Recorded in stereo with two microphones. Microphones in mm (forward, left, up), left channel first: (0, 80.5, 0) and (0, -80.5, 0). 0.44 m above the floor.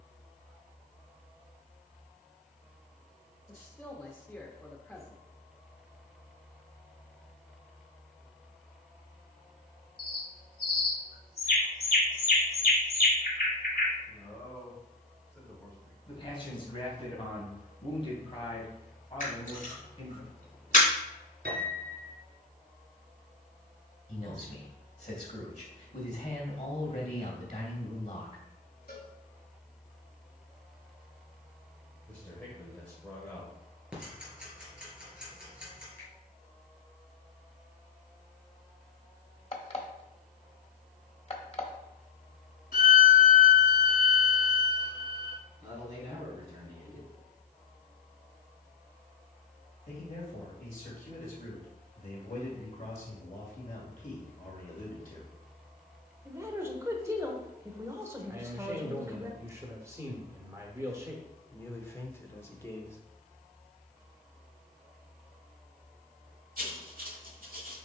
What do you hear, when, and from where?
3.5 s a man speaking: 10° left (ahead or behind), 1.0 m
10.0 s a bird: 70° left (ahead or behind), 1.3 m
14.1 s a man speaking: 15° left (ahead or behind), 2.5 m
16.1 s a man speaking: 35° left (ahead or behind), 2 m
19.2 s a camera shutter: 50° left (ahead or behind), 3 m
21.4 s a piano: 85° right, 2 m
24.1 s a man speaking: 50° left (ahead or behind), 2.5 m
28.9 s a cowbell: 70° left (ahead or behind), 2.0 m
32.1 s a man speaking: 10° left (ahead or behind), 2.0 m
33.9 s ticking: 5° right (ahead or behind), 2.5 m
36.0 s a finger snap: 10° left (ahead or behind), 2.5 m
39.5 s an alarm clock: 40° left (ahead or behind), 1.1 m
42.7 s a violin: 70° left (ahead or behind), 0.8 m
45.6 s a man speaking: 20° right (ahead or behind), 3.5 m
49.9 s a man speaking: 60° left (ahead or behind), 2.5 m
56.2 s a man speaking: 20° right (ahead or behind), 1.1 m
58.3 s a man speaking: 20° right (ahead or behind), 1.3 m
61.5 s a man speaking: 15° left (ahead or behind), 1.0 m
66.6 s writing: 60° right (ahead or behind), 1.1 m